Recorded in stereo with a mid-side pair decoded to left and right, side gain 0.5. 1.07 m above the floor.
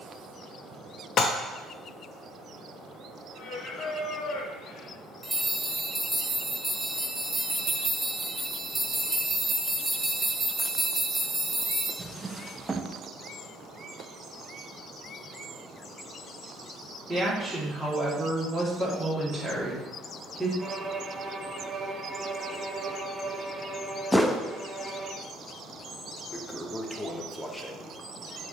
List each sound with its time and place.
1.2 s dishes clattering: 60° left, 0.8 m
3.4 s singing: 70° left, 0.8 m
5.2 s a bell: straight ahead, 1.4 m
12.0 s a drawer: 15° right, 0.6 m
17.1 s a woman speaking: 10° right, 2 m
20.6 s a violin: 25° right, 0.8 m
24.1 s a whoosh: 10° left, 0.5 m
26.3 s a toilet flushing: 10° left, 0.7 m